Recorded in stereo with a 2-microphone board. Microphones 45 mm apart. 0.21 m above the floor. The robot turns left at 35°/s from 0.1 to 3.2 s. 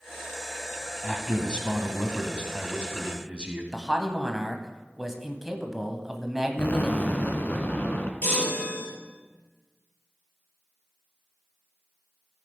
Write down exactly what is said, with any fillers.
After the spot of leopardess, I whispered in his ear. The haughty monarch was incapable of the magnanimity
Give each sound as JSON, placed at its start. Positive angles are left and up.
{"t": 1.0, "sound": "a man speaking", "side_deg": -15, "distance_m": 1.1}
{"t": 3.7, "sound": "a man speaking", "side_deg": -5, "distance_m": 1.0}
{"t": 6.6, "sound": "an explosion", "side_deg": 45, "distance_m": 1.1}
{"t": 8.2, "sound": "a chime", "side_deg": 45, "distance_m": 5.5}